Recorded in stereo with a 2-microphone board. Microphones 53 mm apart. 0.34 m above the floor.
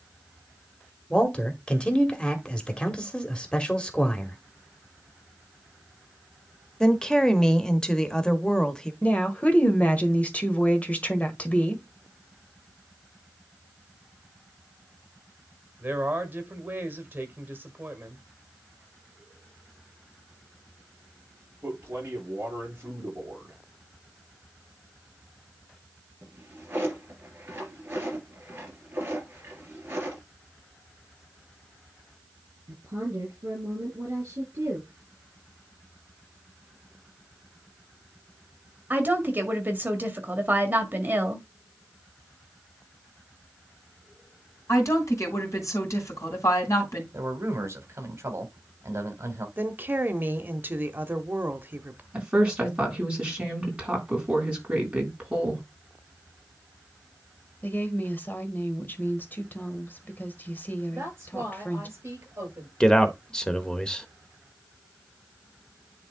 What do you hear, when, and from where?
1.1 s a man speaking: 20° left (ahead or behind), 1.6 m
6.8 s a woman speaking: 10° left (ahead or behind), 1.0 m
9.0 s a woman speaking: 25° left (ahead or behind), 1.5 m
15.8 s a man speaking: 35° right (ahead or behind), 1.7 m
21.6 s a man speaking: 45° right (ahead or behind), 6.5 m
26.2 s a drawer: 35° right (ahead or behind), 3 m
32.7 s a woman speaking: 60° right (ahead or behind), 5 m
38.9 s a woman speaking: 35° right (ahead or behind), 1.7 m
44.7 s a woman speaking: 65° left (ahead or behind), 3 m
47.1 s a man speaking: 50° right (ahead or behind), 2 m
49.6 s a woman speaking: 35° right (ahead or behind), 1.0 m
52.1 s a woman speaking: 20° right (ahead or behind), 3.5 m
57.6 s a woman speaking: 35° left (ahead or behind), 1.4 m
60.9 s a woman speaking: 45° right (ahead or behind), 6 m
62.8 s a man speaking: 15° left (ahead or behind), 0.9 m